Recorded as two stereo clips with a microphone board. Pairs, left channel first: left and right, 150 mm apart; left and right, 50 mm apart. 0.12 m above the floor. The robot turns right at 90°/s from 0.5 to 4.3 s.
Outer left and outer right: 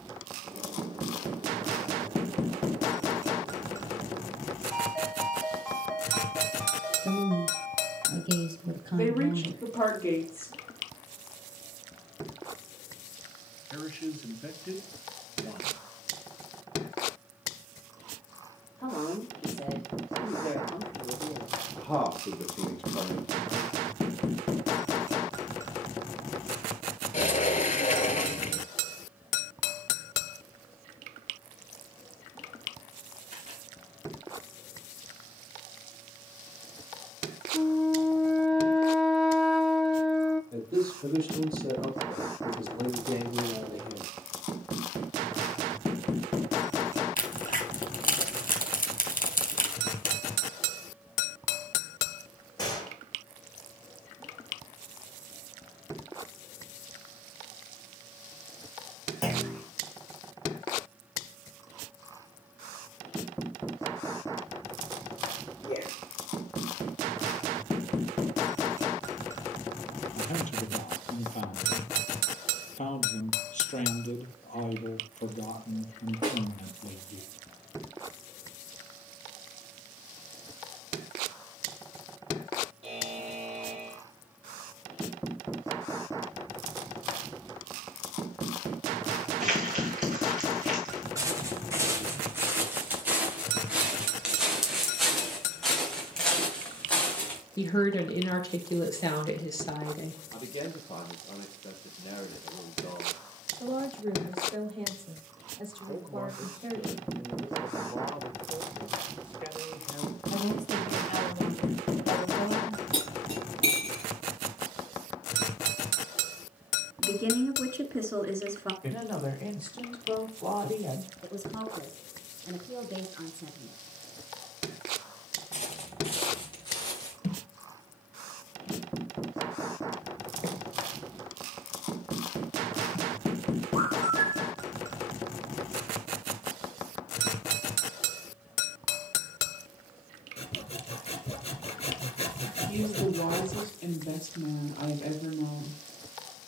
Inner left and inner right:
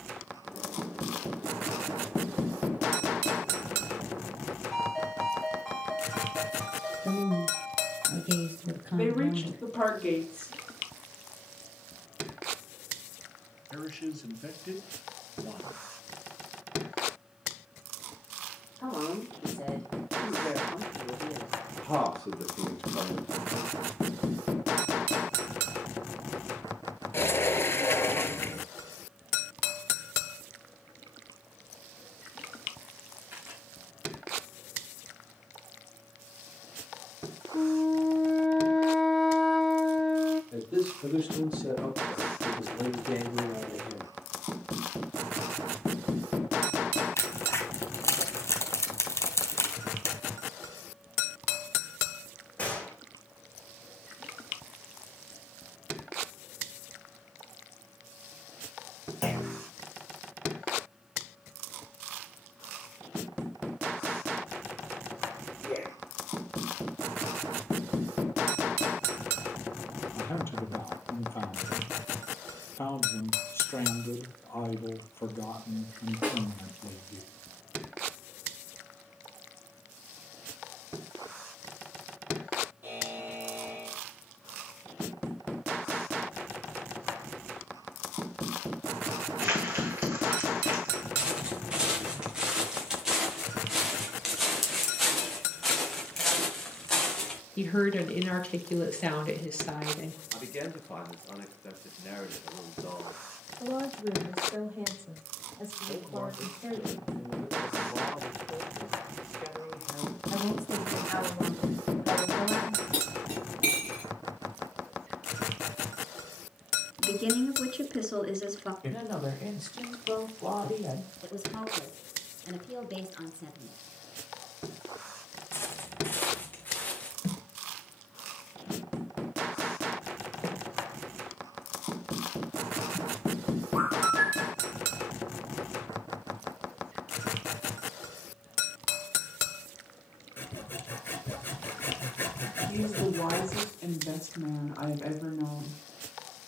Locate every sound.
4.7 s a ringtone: 5° right (ahead or behind), 5 m
7.0 s a woman speaking: 35° right (ahead or behind), 2 m
8.9 s a woman speaking: 15° left (ahead or behind), 4 m
13.7 s a man speaking: 10° right (ahead or behind), 1.5 m
18.8 s a woman speaking: 15° left (ahead or behind), 6 m
21.8 s a man speaking: 5° left (ahead or behind), 3 m
27.1 s a sliding door: 55° left (ahead or behind), 0.5 m
33.3 s a camera shutter: 45° right (ahead or behind), 5 m
37.5 s a flute: 5° right (ahead or behind), 0.8 m
40.5 s a man speaking: 25° right (ahead or behind), 5 m
47.2 s a crack: 70° left (ahead or behind), 2.5 m
52.6 s a gunshot: 25° left (ahead or behind), 4.5 m
59.2 s a clunk: centre (ahead or behind), 3.5 m
65.6 s a man speaking: 35° left (ahead or behind), 4.5 m
70.2 s a man speaking: 55° left (ahead or behind), 2.5 m
76.2 s a snare drum: 30° right (ahead or behind), 7 m
82.8 s a buzzer: 40° right (ahead or behind), 5.5 m
89.4 s crumpling: 55° right (ahead or behind), 3.5 m
91.2 s footsteps: 20° right (ahead or behind), 5.5 m; by 97.4 s 10° left (ahead or behind), 6 m
97.6 s a woman speaking: 25° left (ahead or behind), 2.5 m
100.3 s a man speaking: 35° left (ahead or behind), 2.5 m
103.6 s a woman speaking: 40° right (ahead or behind), 3 m
105.9 s a man speaking: 10° right (ahead or behind), 7 m
110.3 s a woman speaking: 50° left (ahead or behind), 3.5 m
112.9 s cutlery clinking: 35° right (ahead or behind), 6.5 m
117.0 s a woman speaking: 15° right (ahead or behind), 1.6 m
118.8 s a woman speaking: 10° right (ahead or behind), 6 m
121.2 s a woman speaking: 20° right (ahead or behind), 1.6 m
125.5 s footsteps: 50° left (ahead or behind), 3.5 m; by 127.1 s 20° left (ahead or behind), 4.5 m
127.2 s a thud: 55° left (ahead or behind), 1.3 m
133.8 s a bird: 40° right (ahead or behind), 0.7 m
140.4 s sawing: 45° left (ahead or behind), 1.6 m
142.7 s a woman speaking: 55° left (ahead or behind), 4 m